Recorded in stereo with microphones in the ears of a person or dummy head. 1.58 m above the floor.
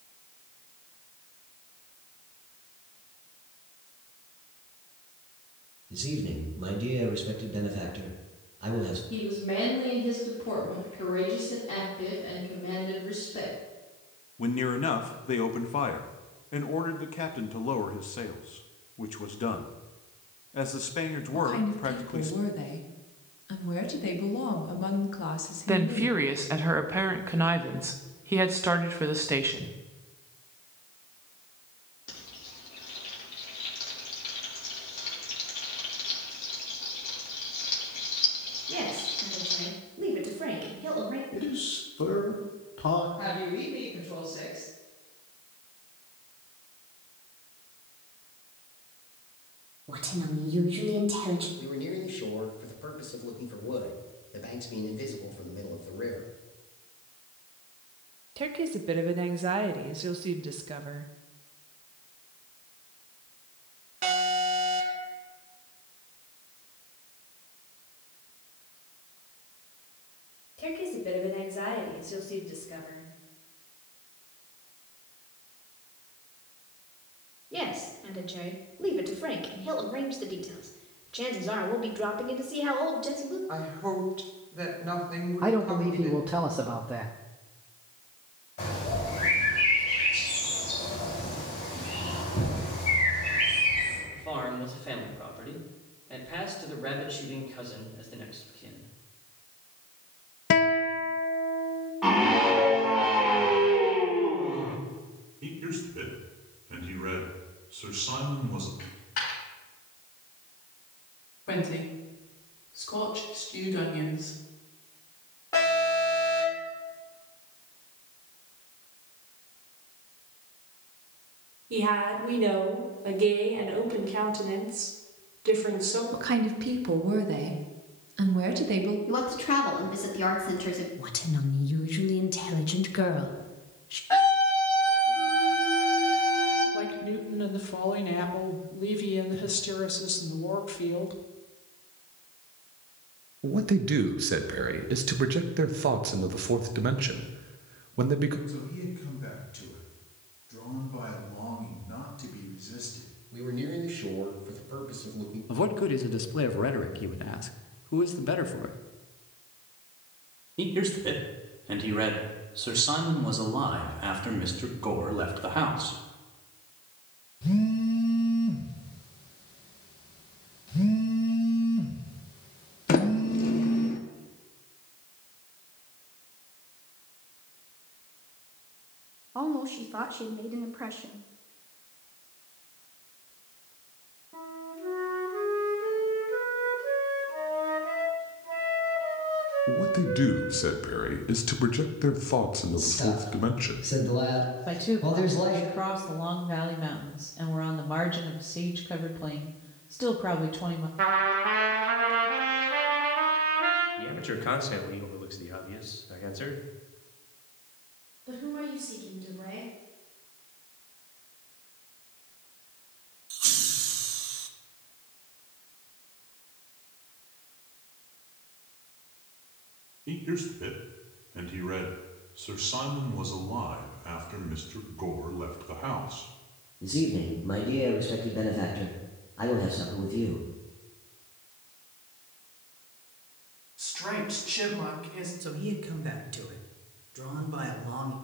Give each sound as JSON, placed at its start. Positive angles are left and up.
{"t": 5.9, "sound": "a man speaking", "side_deg": -40, "distance_m": 2.0}
{"t": 9.1, "sound": "a woman speaking", "side_deg": 35, "distance_m": 2.5}
{"t": 14.4, "sound": "a man speaking", "side_deg": 40, "distance_m": 0.6}
{"t": 21.3, "sound": "a woman speaking", "side_deg": 75, "distance_m": 1.2}
{"t": 25.7, "sound": "a woman speaking", "side_deg": -15, "distance_m": 0.6}
{"t": 32.1, "sound": "frying", "side_deg": 45, "distance_m": 2.5}
{"t": 38.7, "sound": "a woman speaking", "side_deg": -50, "distance_m": 1.8}
{"t": 41.3, "sound": "a man speaking", "side_deg": 65, "distance_m": 0.9}
{"t": 43.2, "sound": "a woman speaking", "side_deg": 25, "distance_m": 4.5}
{"t": 49.9, "sound": "a woman speaking", "side_deg": -35, "distance_m": 1.3}
{"t": 51.6, "sound": "a man speaking", "side_deg": 65, "distance_m": 1.9}
{"t": 58.4, "sound": "a woman speaking", "side_deg": -30, "distance_m": 0.7}
{"t": 64.0, "sound": "an alarm", "side_deg": -45, "distance_m": 1.3}
{"t": 70.6, "sound": "a woman speaking", "side_deg": 35, "distance_m": 2.5}
{"t": 77.5, "sound": "a woman speaking", "side_deg": -5, "distance_m": 3.0}
{"t": 83.5, "sound": "a woman speaking", "side_deg": -10, "distance_m": 2.5}
{"t": 85.4, "sound": "a man speaking", "side_deg": -5, "distance_m": 0.6}
{"t": 88.6, "sound": "a bird", "side_deg": 40, "distance_m": 3.0}
{"t": 94.1, "sound": "a man speaking", "side_deg": 0, "distance_m": 2.5}
{"t": 100.5, "sound": "a guitar", "side_deg": 55, "distance_m": 0.7}
{"t": 102.0, "sound": "a scream", "side_deg": -5, "distance_m": 1.7}
{"t": 105.4, "sound": "a man speaking", "side_deg": -45, "distance_m": 3.0}
{"t": 108.8, "sound": "a dropped coin", "side_deg": 50, "distance_m": 4.0}
{"t": 111.5, "sound": "a woman speaking", "side_deg": 60, "distance_m": 4.0}
{"t": 115.5, "sound": "an alarm", "side_deg": 15, "distance_m": 3.0}
{"t": 121.7, "sound": "a woman speaking", "side_deg": -60, "distance_m": 2.0}
{"t": 126.1, "sound": "a woman speaking", "side_deg": -60, "distance_m": 1.1}
{"t": 129.1, "sound": "a woman speaking", "side_deg": 40, "distance_m": 1.4}
{"t": 131.0, "sound": "a woman speaking", "side_deg": 55, "distance_m": 0.9}
{"t": 134.1, "sound": "a scream", "side_deg": 15, "distance_m": 3.5}
{"t": 136.7, "sound": "a woman speaking", "side_deg": 65, "distance_m": 1.1}
{"t": 143.4, "sound": "a man speaking", "side_deg": -55, "distance_m": 0.7}
{"t": 148.5, "sound": "a man speaking", "side_deg": 60, "distance_m": 3.5}
{"t": 153.3, "sound": "a man speaking", "side_deg": -70, "distance_m": 2.0}
{"t": 155.5, "sound": "a man speaking", "side_deg": 75, "distance_m": 0.8}
{"t": 160.6, "sound": "a man speaking", "side_deg": -25, "distance_m": 1.4}
{"t": 167.4, "sound": "a phone buzzing", "side_deg": 25, "distance_m": 0.8}
{"t": 172.9, "sound": "a sliding door", "side_deg": 45, "distance_m": 0.6}
{"t": 179.3, "sound": "a woman speaking", "side_deg": -15, "distance_m": 0.9}
{"t": 184.3, "sound": "a flute", "side_deg": -25, "distance_m": 1.1}
{"t": 189.7, "sound": "a man speaking", "side_deg": 50, "distance_m": 0.6}
{"t": 192.8, "sound": "a man speaking", "side_deg": 35, "distance_m": 3.0}
{"t": 194.7, "sound": "a woman speaking", "side_deg": 10, "distance_m": 0.7}
{"t": 201.0, "sound": "a trumpet", "side_deg": -40, "distance_m": 1.2}
{"t": 204.0, "sound": "a man speaking", "side_deg": 75, "distance_m": 1.2}
{"t": 208.3, "sound": "a woman speaking", "side_deg": -35, "distance_m": 3.0}
{"t": 213.3, "sound": "laughter", "side_deg": -85, "distance_m": 1.0}
{"t": 220.1, "sound": "a man speaking", "side_deg": -50, "distance_m": 1.7}
{"t": 226.8, "sound": "a man speaking", "side_deg": 20, "distance_m": 1.1}
{"t": 233.8, "sound": "a woman speaking", "side_deg": -5, "distance_m": 3.5}
{"t": 235.4, "sound": "a man speaking", "side_deg": -85, "distance_m": 1.5}